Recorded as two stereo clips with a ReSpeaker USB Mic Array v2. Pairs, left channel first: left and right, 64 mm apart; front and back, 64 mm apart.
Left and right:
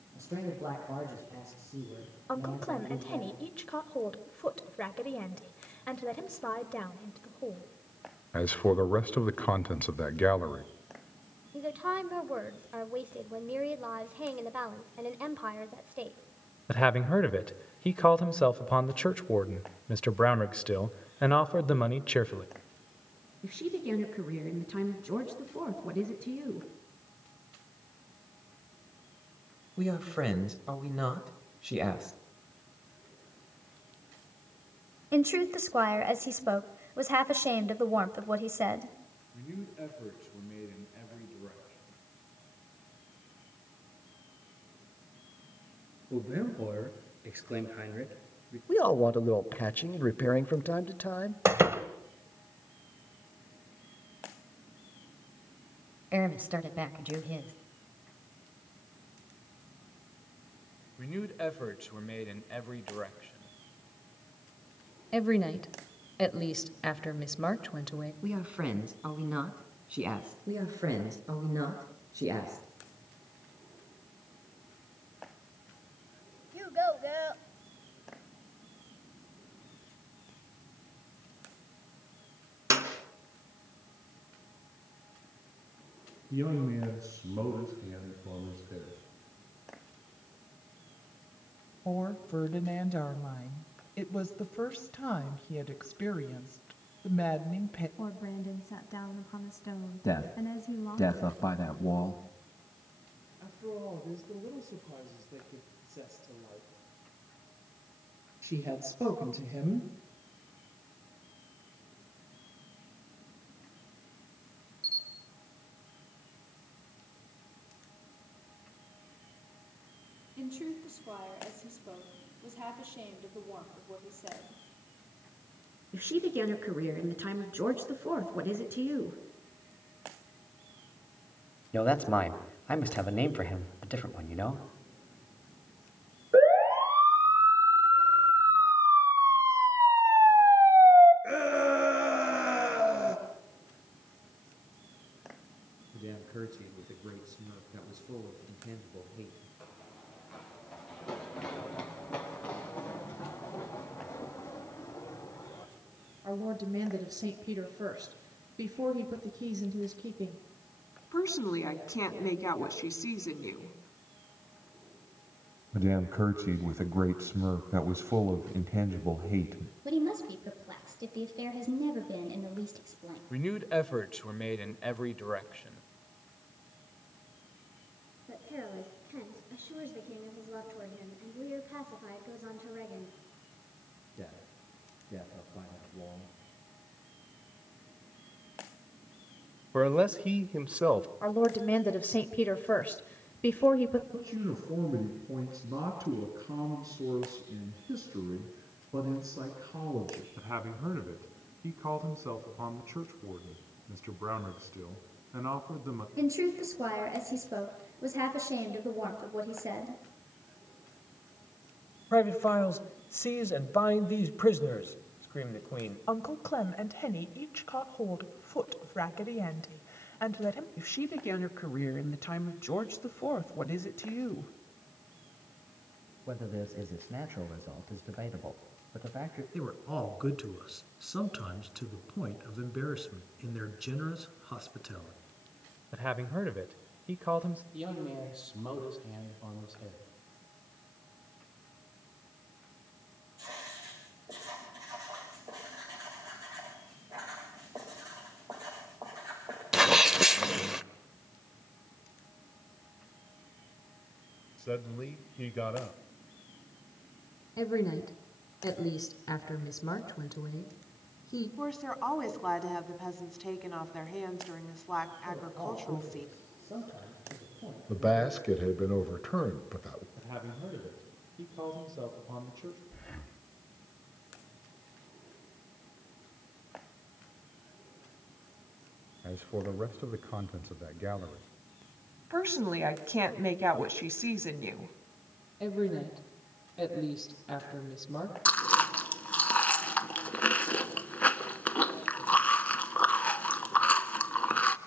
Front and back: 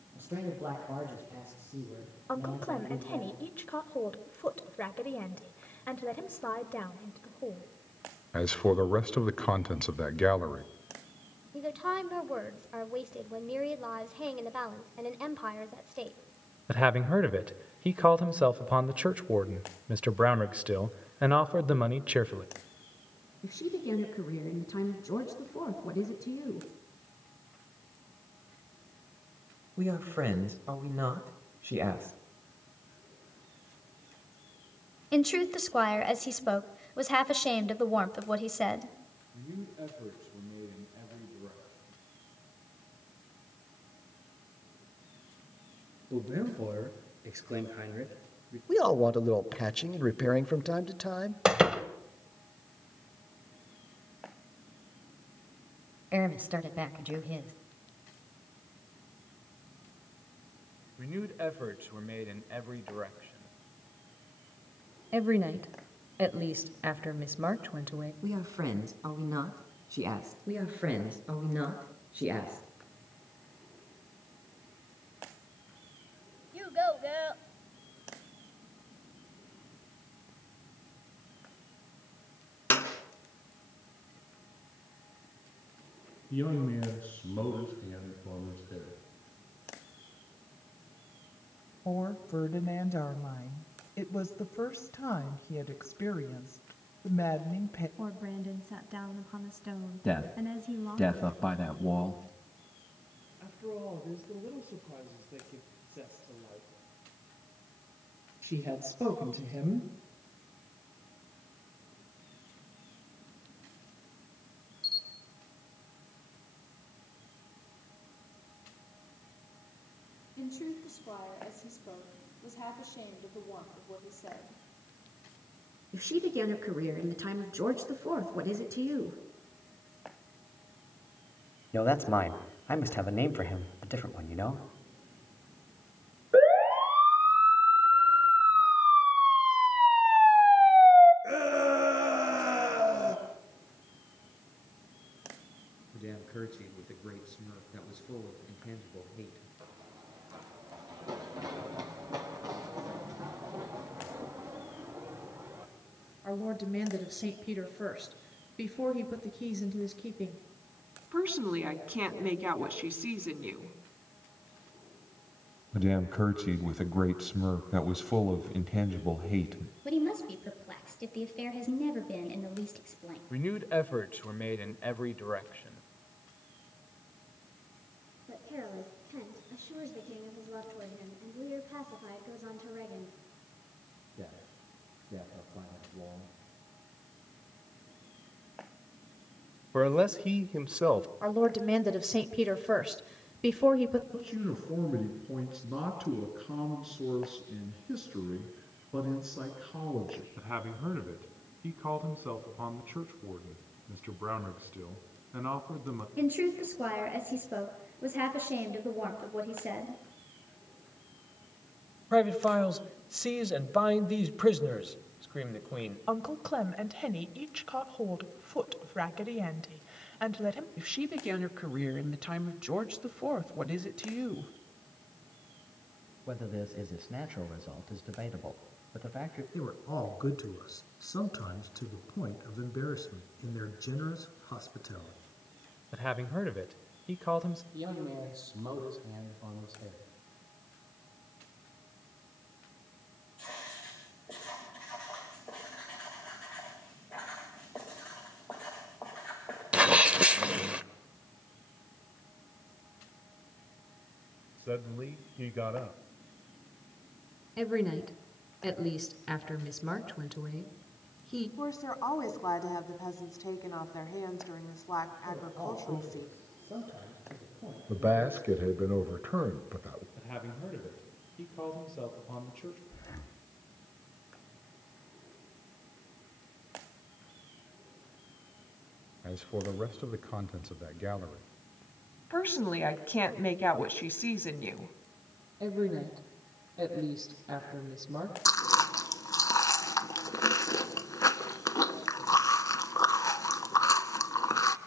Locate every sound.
0.1 s a man speaking: 125° right, 8.5 m
2.3 s a woman speaking: 30° left, 1.4 m
8.3 s a man speaking: 60° left, 0.9 m
11.5 s a woman speaking: 120° right, 1.3 m
16.7 s a man speaking: 140° left, 0.9 m
23.4 s a woman speaking: 35° right, 3 m
29.8 s a man speaking: 165° right, 1.9 m
35.1 s a woman speaking: 85° right, 1.4 m
39.3 s a man speaking: 175° right, 6 m
46.1 s a man speaking: 145° right, 5 m
48.7 s a man speaking: 75° left, 1.0 m
51.5 s a door slam: 110° right, 1.3 m
56.1 s a woman speaking: 130° right, 1.6 m
61.0 s a man speaking: 165° left, 1.4 m
65.1 s a woman speaking: 170° left, 1.3 m
68.2 s a man speaking: 155° right, 2.5 m
70.5 s a man speaking: 110° right, 5.5 m
76.5 s a child speaking: 125° right, 0.9 m
82.7 s a clap: 55° right, 2.5 m
86.3 s a man speaking: 65° right, 5 m
91.8 s a woman speaking: 20° left, 1.3 m
98.0 s a woman speaking: 125° left, 2.5 m
100.0 s a man speaking: 85° left, 1.6 m
103.4 s a woman speaking: 115° right, 6 m
108.4 s a woman speaking: 130° right, 5.5 m
114.8 s a camera shutter: 90° right, 4 m
120.4 s a woman speaking: 40° right, 7 m
125.9 s a woman speaking: 140° right, 4 m
131.7 s a man speaking: 35° left, 2 m
136.3 s a siren: 120° right, 6 m; by 141.1 s 80° right, 2.5 m
141.2 s a shout: 160° right, 6.5 m
145.9 s a man speaking: 75° right, 5.5 m
149.6 s running footsteps: 175° right, 7.5 m; by 155.7 s 135° left, 7 m
156.2 s a woman speaking: 90° right, 5 m
161.1 s a woman speaking: 120° left, 3 m
165.7 s a man speaking: 95° right, 1.5 m
169.8 s a woman speaking: 80° right, 5.5 m
173.3 s a man speaking: 20° left, 1.1 m
178.3 s a woman speaking: 145° right, 6.5 m
184.2 s a man speaking: 170° right, 5.5 m
189.7 s a man speaking: 125° right, 1.0 m
191.2 s a woman speaking: 105° left, 1.3 m
194.1 s a man speaking: 100° right, 5 m
200.4 s a man speaking: 125° right, 3 m
206.2 s a woman speaking: 120° right, 5.5 m
212.1 s a man speaking: 95° left, 1.6 m
216.1 s a woman speaking: 105° left, 1.6 m
220.8 s a woman speaking: 110° left, 1.2 m
226.3 s a man speaking: 115° right, 1.9 m
229.5 s a man speaking: 5° right, 3.5 m
235.9 s a man speaking: 100° right, 1.0 m
237.7 s a man speaking: 165° right, 10 m
243.4 s writing: 75° right, 10 m
249.7 s a sneeze: 155° right, 0.8 m
254.6 s a man speaking: 160° left, 1.1 m
257.6 s a woman speaking: 100° left, 2.5 m
261.6 s a woman speaking: 5° left, 2.5 m
265.3 s a man speaking: 130° right, 9.5 m
267.9 s a man speaking: straight behind, 1.4 m
270.2 s a man speaking: 75° right, 7 m
272.9 s breathing: 15° left, 2.0 m
279.2 s a man speaking: 110° right, 1.1 m
282.3 s a woman speaking: 50° right, 1.8 m
285.6 s a woman speaking: 170° right, 10 m
288.4 s chewing: 25° left, 1.1 m